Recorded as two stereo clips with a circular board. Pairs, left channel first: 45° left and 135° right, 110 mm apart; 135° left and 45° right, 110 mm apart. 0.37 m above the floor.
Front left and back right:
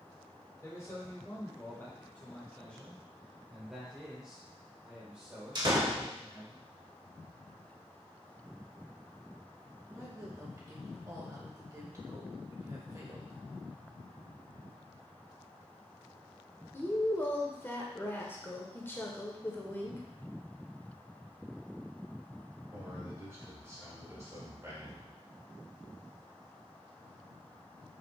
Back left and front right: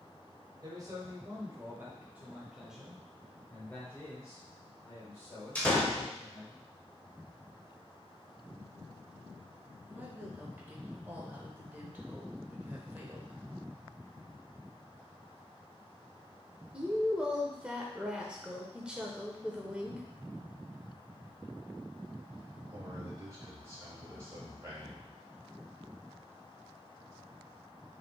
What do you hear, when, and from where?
0.6 s a man speaking: 5° right, 1.7 m; by 6.5 s 165° left, 2 m
5.5 s a door slam: 155° right, 0.9 m
9.9 s a woman speaking: 105° right, 1.2 m
16.7 s a woman speaking: 20° left, 0.8 m
22.7 s a man speaking: 90° right, 1.6 m